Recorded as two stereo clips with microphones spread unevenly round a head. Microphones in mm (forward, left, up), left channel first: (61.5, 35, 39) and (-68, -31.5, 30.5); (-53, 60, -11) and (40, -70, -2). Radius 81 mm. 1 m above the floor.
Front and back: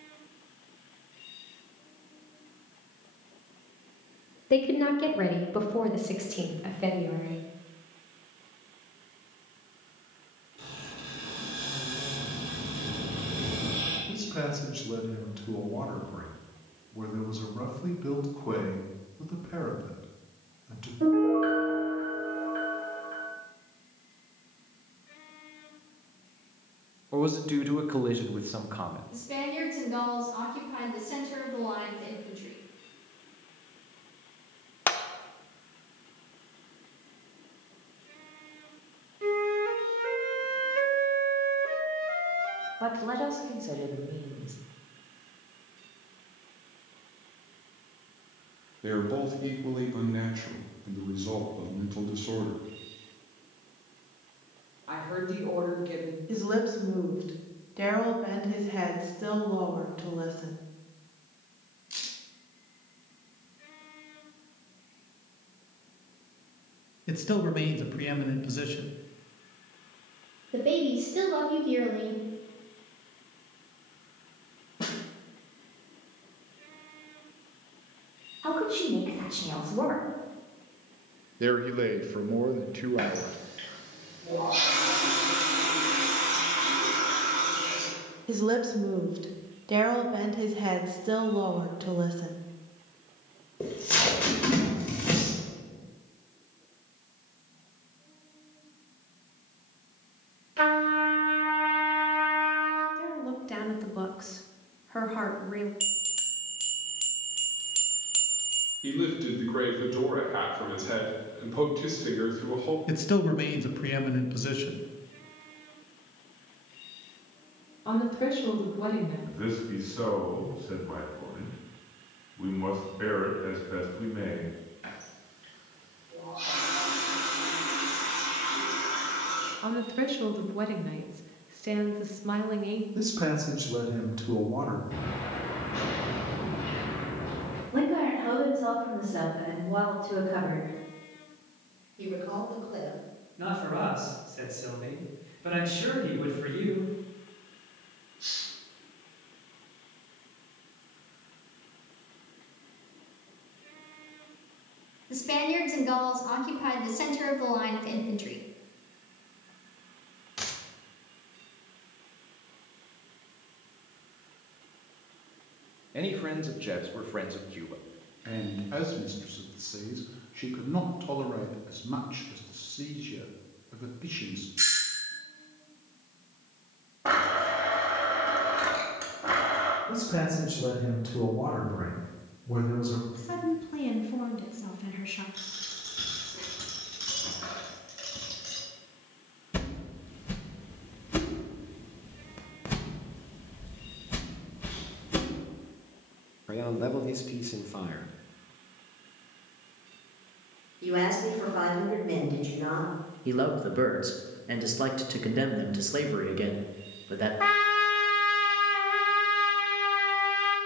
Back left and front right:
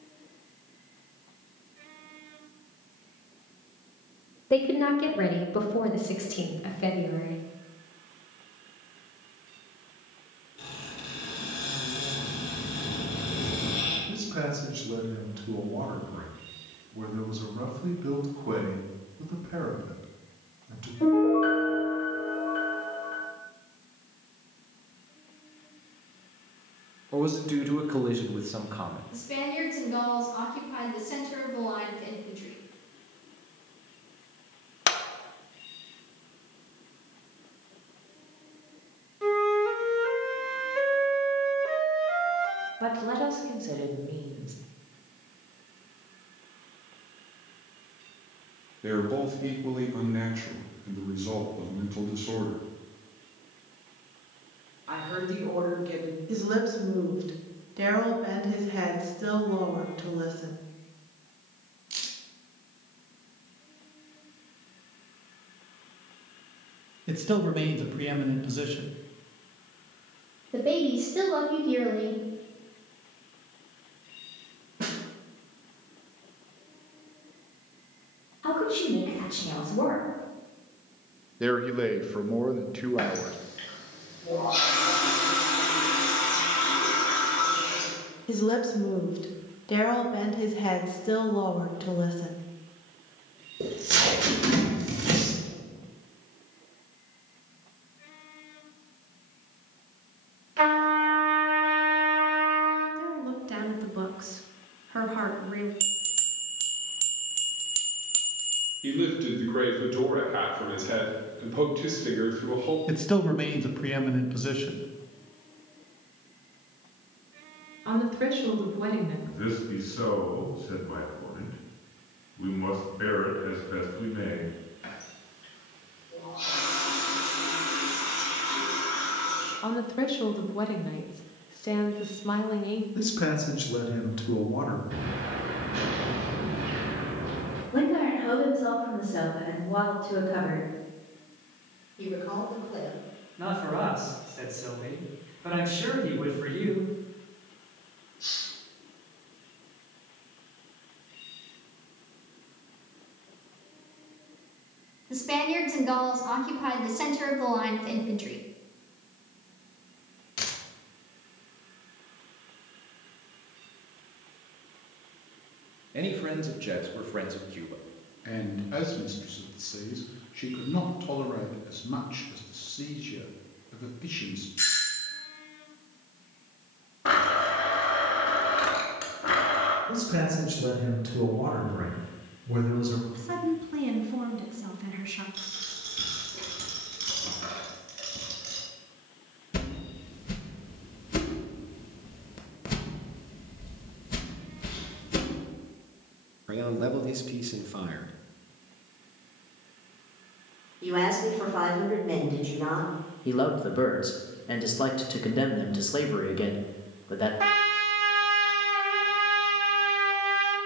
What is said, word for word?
They could not get ready before the sixteenth of February. This passage led him to a water brink, where there was a roughly built quay with a parapet, and to Or was it due to a collision with some comet? The Spaniards and Gauls occupied the center of the line of infantry. But let us consider the means. They are both equally unnatural and the result of mental disorder. I heard the order given. His lips moved. Darrell bent his head still lower to listen. It still remains a preeminent position. The babies still love you dearly. How could she make such nails work? There he lay for more than two hours. His lips moved. Darrell bent his head still lower to listen. Darrell looked down at the books. Her heart raced. He lifted the gray fedora hat from his head and poked his finger through a hole. It still remains a preeminent position. On the threshold of wedding. If this be so, said my opponent, we must bear it as best we may. On the threshold of wedding nights stands the smiling angel. This passage led him to a water. Blenkiron hove himself from the sofa and waddled to a cupboard. He recalled the cliff. Not for us, said Sylvie, but I'm sure he would for you. The Spaniards and Gauls occupied the center of the line of infantry. Any friends of Jet's were friends of Cuba. And as mistress of the seas, she could not tolerate as much as the seizure of efficiency. This passage led him to a water brink, where there was a... A sudden plan formed itself in her sharp... Crayon leveled his piece and fired. You asked me for five hundred men, did you not? He loved the birds, and disliked to condemn them to slavery again, but that...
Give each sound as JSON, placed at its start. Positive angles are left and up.
{"t": 4.5, "sound": "a woman speaking", "azimuth_deg": 60, "distance_m": 0.6}
{"t": 10.6, "sound": "a squeak", "azimuth_deg": 150, "distance_m": 3.5}
{"t": 14.1, "sound": "a man speaking", "azimuth_deg": -65, "distance_m": 1.2}
{"t": 21.0, "sound": "a piano", "azimuth_deg": 175, "distance_m": 1.8}
{"t": 27.1, "sound": "a man speaking", "azimuth_deg": -110, "distance_m": 0.6}
{"t": 29.1, "sound": "a woman speaking", "azimuth_deg": 155, "distance_m": 2.5}
{"t": 34.9, "sound": "a clap", "azimuth_deg": 105, "distance_m": 0.6}
{"t": 39.2, "sound": "a flute", "azimuth_deg": -145, "distance_m": 0.7}
{"t": 42.8, "sound": "a woman speaking", "azimuth_deg": -85, "distance_m": 1.2}
{"t": 48.8, "sound": "a man speaking", "azimuth_deg": -120, "distance_m": 0.8}
{"t": 54.9, "sound": "a woman speaking", "azimuth_deg": -105, "distance_m": 2.0}
{"t": 56.3, "sound": "a woman speaking", "azimuth_deg": -75, "distance_m": 1.5}
{"t": 61.9, "sound": "a crack", "azimuth_deg": -75, "distance_m": 1.8}
{"t": 67.1, "sound": "a man speaking", "azimuth_deg": 5, "distance_m": 0.8}
{"t": 70.5, "sound": "a woman speaking", "azimuth_deg": -130, "distance_m": 0.8}
{"t": 74.8, "sound": "a snare drum", "azimuth_deg": -30, "distance_m": 1.0}
{"t": 78.4, "sound": "a woman speaking", "azimuth_deg": 125, "distance_m": 1.5}
{"t": 81.4, "sound": "a man speaking", "azimuth_deg": -140, "distance_m": 0.5}
{"t": 83.0, "sound": "a running tap", "azimuth_deg": 170, "distance_m": 1.7}
{"t": 88.3, "sound": "a woman speaking", "azimuth_deg": 170, "distance_m": 0.8}
{"t": 93.6, "sound": "tape being pulled", "azimuth_deg": -50, "distance_m": 1.6}
{"t": 100.6, "sound": "a trumpet", "azimuth_deg": -100, "distance_m": 2.5}
{"t": 103.0, "sound": "a woman speaking", "azimuth_deg": -60, "distance_m": 1.0}
{"t": 105.8, "sound": "a bell", "azimuth_deg": -65, "distance_m": 0.8}
{"t": 108.8, "sound": "a man speaking", "azimuth_deg": -90, "distance_m": 1.8}
{"t": 112.9, "sound": "a man speaking", "azimuth_deg": 45, "distance_m": 0.7}
{"t": 117.8, "sound": "a woman speaking", "azimuth_deg": -35, "distance_m": 2.0}
{"t": 119.3, "sound": "a man speaking", "azimuth_deg": 125, "distance_m": 3.0}
{"t": 124.8, "sound": "a running tap", "azimuth_deg": 170, "distance_m": 3.0}
{"t": 129.6, "sound": "a woman speaking", "azimuth_deg": -170, "distance_m": 0.9}
{"t": 132.9, "sound": "a man speaking", "azimuth_deg": 140, "distance_m": 1.1}
{"t": 134.9, "sound": "an explosion", "azimuth_deg": -45, "distance_m": 1.8}
{"t": 137.7, "sound": "a woman speaking", "azimuth_deg": 165, "distance_m": 3.0}
{"t": 142.0, "sound": "a woman speaking", "azimuth_deg": 175, "distance_m": 2.5}
{"t": 143.4, "sound": "a man speaking", "azimuth_deg": -125, "distance_m": 3.0}
{"t": 148.2, "sound": "a hiss", "azimuth_deg": -165, "distance_m": 2.0}
{"t": 155.1, "sound": "a woman speaking", "azimuth_deg": 35, "distance_m": 0.9}
{"t": 160.4, "sound": "a dropped coin", "azimuth_deg": 115, "distance_m": 0.8}
{"t": 165.9, "sound": "a man speaking", "azimuth_deg": -75, "distance_m": 0.9}
{"t": 168.2, "sound": "a man speaking", "azimuth_deg": 140, "distance_m": 0.9}
{"t": 174.6, "sound": "a doorbell", "azimuth_deg": 175, "distance_m": 0.7}
{"t": 177.1, "sound": "a blender", "azimuth_deg": 135, "distance_m": 1.3}
{"t": 179.9, "sound": "a man speaking", "azimuth_deg": -45, "distance_m": 3.0}
{"t": 183.1, "sound": "a woman speaking", "azimuth_deg": -25, "distance_m": 1.3}
{"t": 185.3, "sound": "a dropped coin", "azimuth_deg": -80, "distance_m": 2.0}
{"t": 189.5, "sound": "a whoosh", "azimuth_deg": 105, "distance_m": 1.0}
{"t": 196.5, "sound": "a man speaking", "azimuth_deg": -50, "distance_m": 0.7}
{"t": 200.8, "sound": "a woman speaking", "azimuth_deg": -130, "distance_m": 3.0}
{"t": 203.2, "sound": "a man speaking", "azimuth_deg": -175, "distance_m": 0.9}
{"t": 207.4, "sound": "a trumpet", "azimuth_deg": -45, "distance_m": 0.9}